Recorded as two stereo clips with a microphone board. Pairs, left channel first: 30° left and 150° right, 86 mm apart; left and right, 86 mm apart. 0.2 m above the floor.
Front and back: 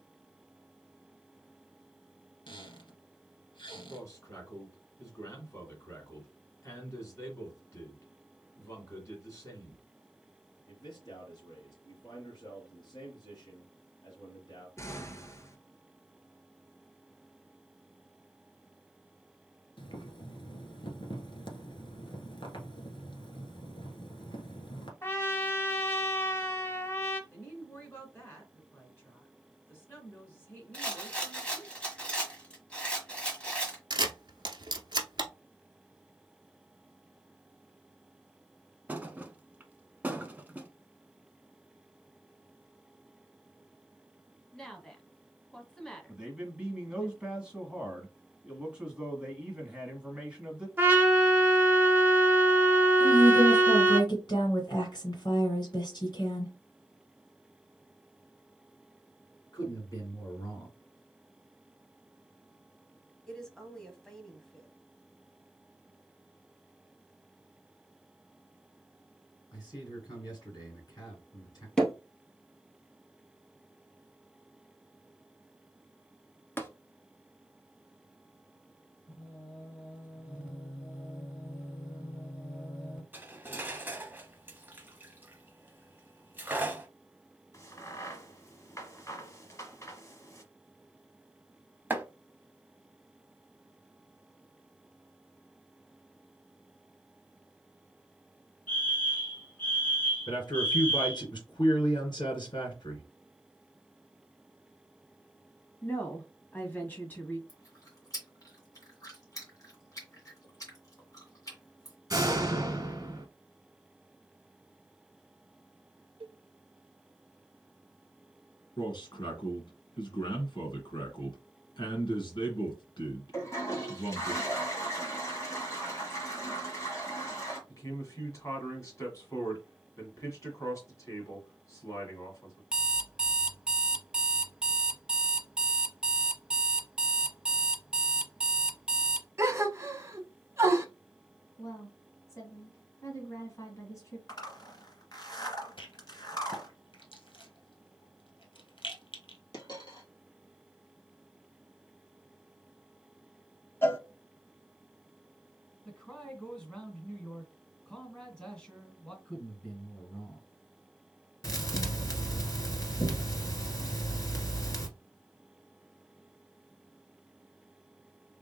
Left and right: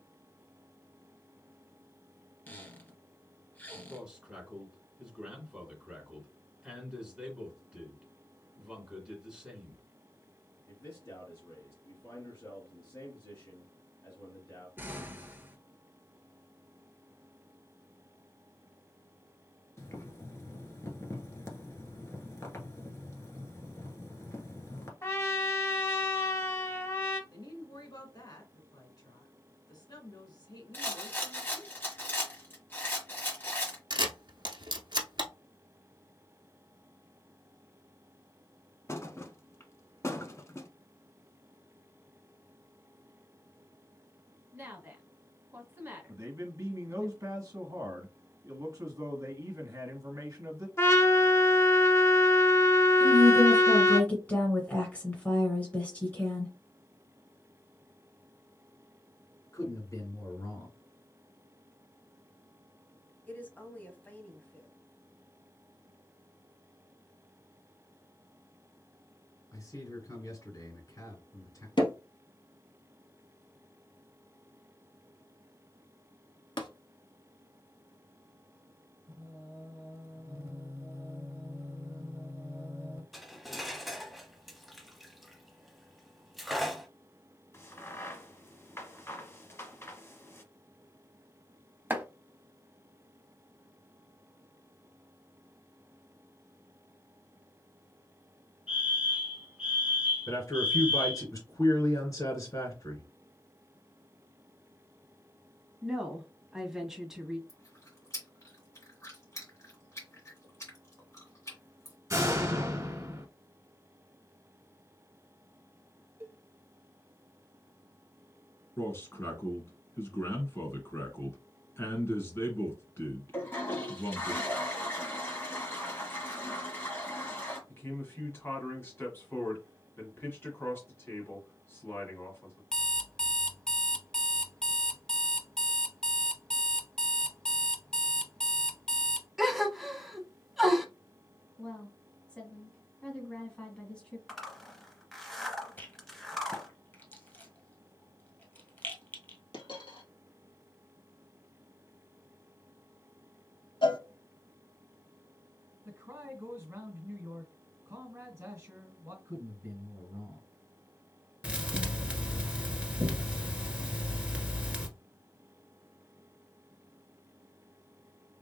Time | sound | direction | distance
2.5 | a squeak | 25° left | 1.6 m
3.9 | a man speaking | 15° right | 1.6 m
10.7 | a man speaking | 55° left | 2 m
14.8 | an explosion | 25° right | 0.7 m
19.8 | boiling | 35° left | 1.0 m
25.0 | a trumpet | 65° left | 0.7 m
27.3 | a woman speaking | 90° left | 2.5 m
30.7 | a rattle | 85° left | 1.4 m
33.9 | a camera shutter | 120° right | 0.8 m
38.9 | a thud | 140° left | 0.6 m
44.5 | a woman speaking | 45° right | 1.1 m
46.1 | a man speaking | 75° right | 1.6 m
50.8 | a trumpet | 145° left | 0.7 m
53.0 | a woman speaking | 30° left | 1.8 m
59.5 | a man speaking | 60° left | 2.5 m
63.3 | a woman speaking | 100° left | 1.0 m
69.5 | a man speaking | 60° left | 3 m
71.8 | hammering | 110° left | 1.9 m
76.6 | tapping | 95° left | 0.9 m
79.1 | singing | 80° right | 1.7 m
83.1 | cutlery clinking | 175° right | 0.7 m
87.5 | a crack | 55° left | 0.9 m
91.9 | chopping | 115° right | 0.8 m
98.7 | a fire alarm | 20° right | 2 m
100.3 | a man speaking | 50° left | 2.5 m
105.8 | a woman speaking | 10° right | 1.2 m
107.5 | chewing | 55° left | 2 m
112.1 | a door slam | 125° right | 1.6 m
116.2 | a cowbell | 150° right | 0.9 m
118.8 | a man speaking | 35° left | 2 m
123.3 | a toilet flushing | 50° left | 1.7 m
127.7 | a man speaking | 50° left | 2 m
132.7 | an alarm clock | 150° left | 0.6 m
139.4 | a gasp | 175° right | 0.7 m
141.6 | a woman speaking | 20° left | 1.4 m
144.3 | a zipper | 5° left | 1.5 m
145.8 | a rattle | 25° left | 1.5 m
149.5 | a dropped coin | 70° left | 1.7 m
153.8 | a cowbell | 90° left | 0.5 m
155.8 | a man speaking | 45° right | 2 m
159.2 | a man speaking | 35° right | 2 m
161.4 | a thud | 15° right | 1.3 m